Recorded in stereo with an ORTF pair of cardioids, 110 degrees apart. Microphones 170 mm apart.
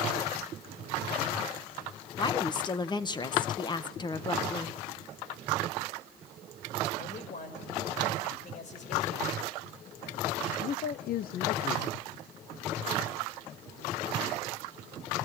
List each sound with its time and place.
2.2 s a woman speaking: 25° left, 1.5 m
7.0 s a man speaking: 45° left, 5.5 m
10.6 s a man speaking: 60° left, 0.9 m